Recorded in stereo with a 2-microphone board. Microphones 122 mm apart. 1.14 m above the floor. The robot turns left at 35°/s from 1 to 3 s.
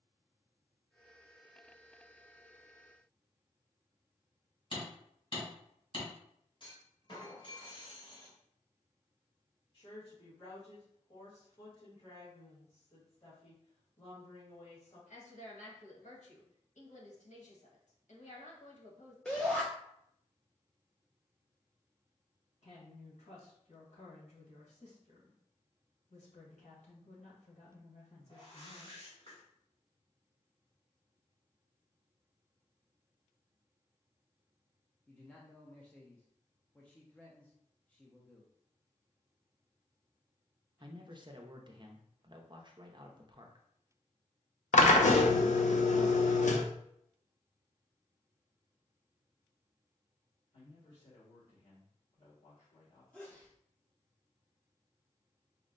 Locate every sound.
4.7 s hammering: 45° left (ahead or behind), 2 m
6.6 s a clunk: 40° left (ahead or behind), 1.2 m
9.7 s a woman speaking: 45° left (ahead or behind), 1.5 m
15.1 s a woman speaking: 75° left (ahead or behind), 1.3 m
19.2 s a shout: 10° left (ahead or behind), 0.6 m
22.6 s a woman speaking: 70° left (ahead or behind), 1.5 m
28.3 s a whoosh: 50° left (ahead or behind), 2.5 m
35.1 s a man speaking: 10° left (ahead or behind), 0.5 m
40.8 s a man speaking: 40° right (ahead or behind), 0.6 m
44.7 s a drill: 80° left, 0.5 m
50.5 s a man speaking: 60° left (ahead or behind), 2.0 m
53.1 s a sneeze: 10° left (ahead or behind), 0.8 m